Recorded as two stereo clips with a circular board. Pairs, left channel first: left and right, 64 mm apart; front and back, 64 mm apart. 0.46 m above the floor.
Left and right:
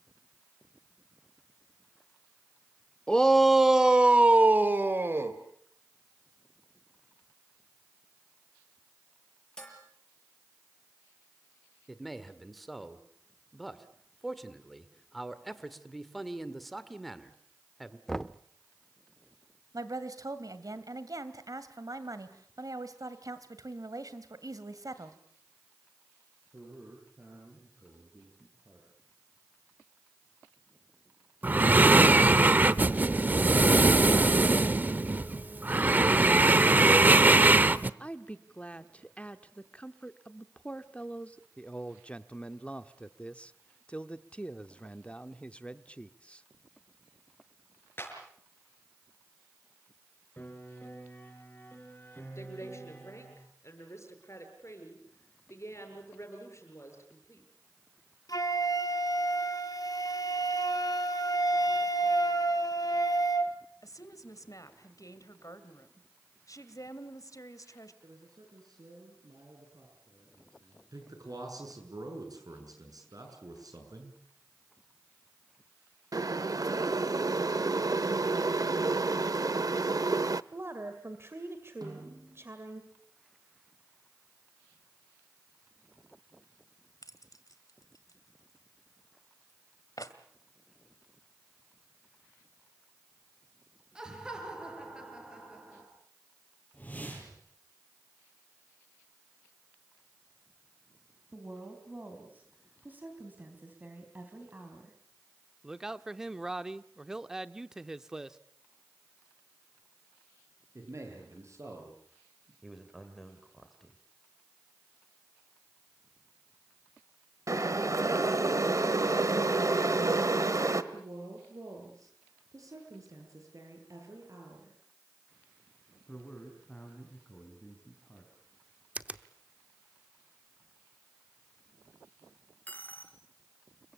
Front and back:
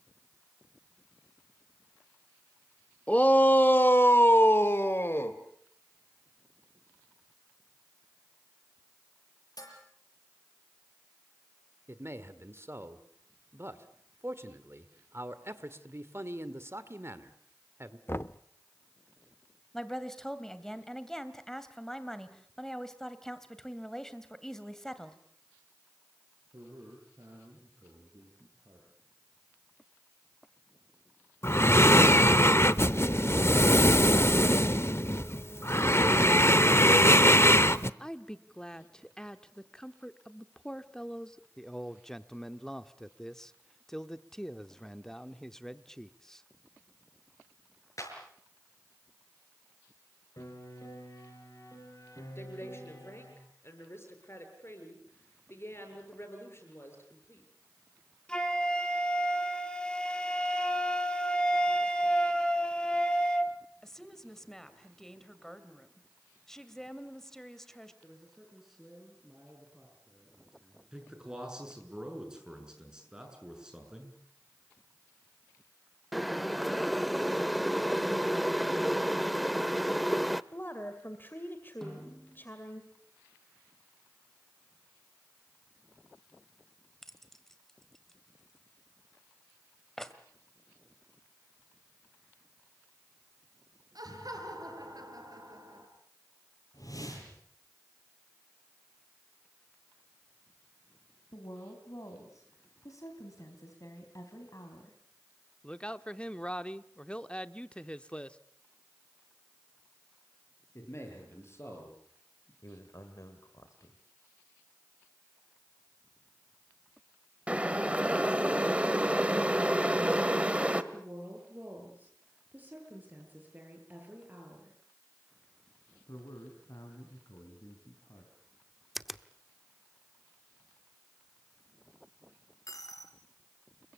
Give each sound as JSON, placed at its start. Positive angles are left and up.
{"t": 3.1, "sound": "a shout", "azimuth_deg": 35, "distance_m": 1.1}
{"t": 9.6, "sound": "dishes clattering", "azimuth_deg": 10, "distance_m": 6.5}
{"t": 11.9, "sound": "a man speaking", "azimuth_deg": 180, "distance_m": 1.7}
{"t": 18.1, "sound": "knocking", "azimuth_deg": 10, "distance_m": 0.6}
{"t": 19.7, "sound": "a woman speaking", "azimuth_deg": -85, "distance_m": 2.0}
{"t": 26.5, "sound": "a man speaking", "azimuth_deg": -145, "distance_m": 7.5}
{"t": 31.4, "sound": "breathing", "azimuth_deg": -35, "distance_m": 0.7}
{"t": 38.0, "sound": "a woman speaking", "azimuth_deg": 60, "distance_m": 1.1}
{"t": 41.6, "sound": "a man speaking", "azimuth_deg": 65, "distance_m": 0.8}
{"t": 48.0, "sound": "a clap", "azimuth_deg": 35, "distance_m": 6.5}
{"t": 50.4, "sound": "a piano", "azimuth_deg": 30, "distance_m": 6.0}
{"t": 52.4, "sound": "a woman speaking", "azimuth_deg": 50, "distance_m": 7.0}
{"t": 58.3, "sound": "a flute", "azimuth_deg": 75, "distance_m": 2.5}
{"t": 63.8, "sound": "a woman speaking", "azimuth_deg": 80, "distance_m": 2.5}
{"t": 68.0, "sound": "a man speaking", "azimuth_deg": -95, "distance_m": 5.0}
{"t": 70.9, "sound": "a man speaking", "azimuth_deg": -105, "distance_m": 7.0}
{"t": 76.1, "sound": "boiling", "azimuth_deg": -90, "distance_m": 0.6}
{"t": 80.5, "sound": "a woman speaking", "azimuth_deg": -50, "distance_m": 2.0}
{"t": 81.8, "sound": "a snare drum", "azimuth_deg": -85, "distance_m": 8.0}
{"t": 87.0, "sound": "keys jangling", "azimuth_deg": 80, "distance_m": 1.9}
{"t": 94.0, "sound": "laughter", "azimuth_deg": -165, "distance_m": 6.5}
{"t": 96.7, "sound": "a whoosh", "azimuth_deg": 25, "distance_m": 8.0}
{"t": 101.3, "sound": "a woman speaking", "azimuth_deg": -30, "distance_m": 3.5}
{"t": 105.6, "sound": "a man speaking", "azimuth_deg": -30, "distance_m": 0.7}
{"t": 110.8, "sound": "a man speaking", "azimuth_deg": -50, "distance_m": 8.0}
{"t": 112.6, "sound": "a man speaking", "azimuth_deg": 0, "distance_m": 2.5}
{"t": 117.5, "sound": "boiling", "azimuth_deg": -110, "distance_m": 1.3}
{"t": 120.9, "sound": "a woman speaking", "azimuth_deg": -120, "distance_m": 8.0}
{"t": 126.1, "sound": "a man speaking", "azimuth_deg": 20, "distance_m": 4.0}
{"t": 128.9, "sound": "a finger snap", "azimuth_deg": -95, "distance_m": 0.9}
{"t": 132.7, "sound": "a dropped coin", "azimuth_deg": 25, "distance_m": 2.0}